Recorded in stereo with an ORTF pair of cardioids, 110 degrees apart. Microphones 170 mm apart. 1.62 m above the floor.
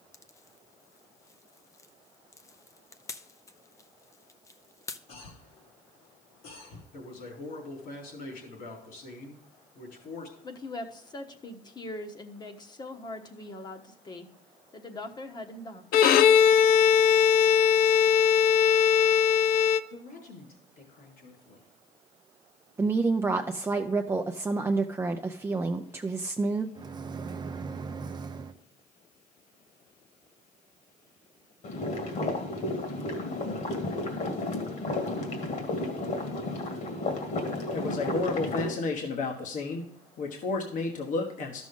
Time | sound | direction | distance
0.1 | a pop | 20° left | 0.6 m
5.1 | a cough | 65° left | 2.5 m
6.9 | a man speaking | 70° left | 4 m
10.4 | a woman speaking | 25° left | 1.1 m
15.9 | a violin | 65° left | 0.5 m
19.9 | a woman speaking | 70° left | 4.5 m
22.8 | a woman speaking | 15° right | 0.5 m
26.8 | a microwave | 30° right | 0.6 m
31.6 | boiling | 50° left | 1.9 m
37.7 | a man speaking | 55° left | 1.2 m